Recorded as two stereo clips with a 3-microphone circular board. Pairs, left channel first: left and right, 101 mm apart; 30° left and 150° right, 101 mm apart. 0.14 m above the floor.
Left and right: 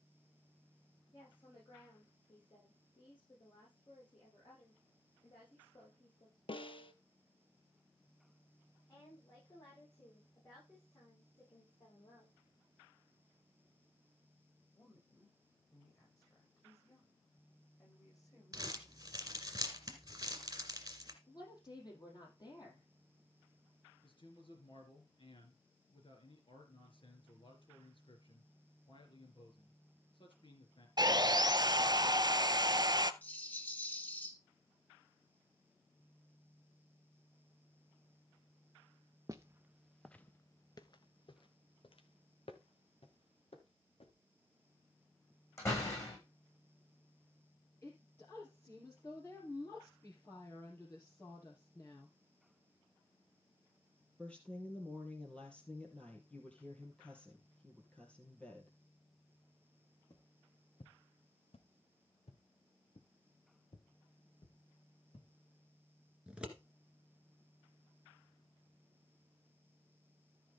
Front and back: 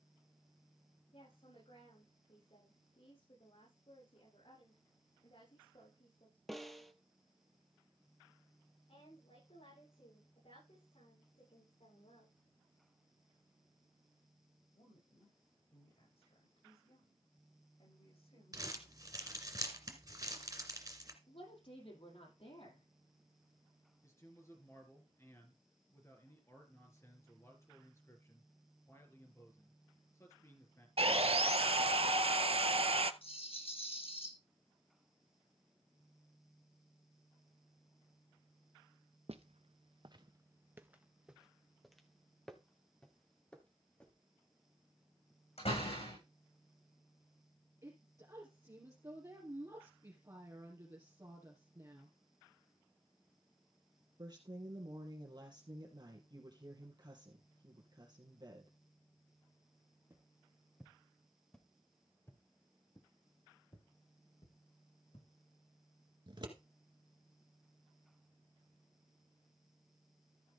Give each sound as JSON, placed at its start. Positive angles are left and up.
{"t": 1.1, "sound": "a woman speaking", "azimuth_deg": 50, "distance_m": 7.5}
{"t": 6.5, "sound": "a snare drum", "azimuth_deg": 120, "distance_m": 0.8}
{"t": 8.9, "sound": "a woman speaking", "azimuth_deg": 40, "distance_m": 9.0}
{"t": 14.7, "sound": "a woman speaking", "azimuth_deg": 35, "distance_m": 8.0}
{"t": 18.5, "sound": "crumpling", "azimuth_deg": -125, "distance_m": 2.0}
{"t": 21.3, "sound": "a woman speaking", "azimuth_deg": 45, "distance_m": 5.5}
{"t": 24.0, "sound": "a man speaking", "azimuth_deg": 85, "distance_m": 3.0}
{"t": 31.0, "sound": "sawing", "azimuth_deg": -140, "distance_m": 0.5}
{"t": 33.2, "sound": "a rattle", "azimuth_deg": 20, "distance_m": 1.4}
{"t": 39.3, "sound": "footsteps", "azimuth_deg": -145, "distance_m": 0.9}
{"t": 45.6, "sound": "a door slam", "azimuth_deg": 30, "distance_m": 7.0}
{"t": 47.8, "sound": "a woman speaking", "azimuth_deg": 150, "distance_m": 3.0}
{"t": 54.2, "sound": "a woman speaking", "azimuth_deg": 165, "distance_m": 3.0}
{"t": 60.1, "sound": "footsteps", "azimuth_deg": 140, "distance_m": 3.0}
{"t": 66.3, "sound": "scissors", "azimuth_deg": -170, "distance_m": 1.9}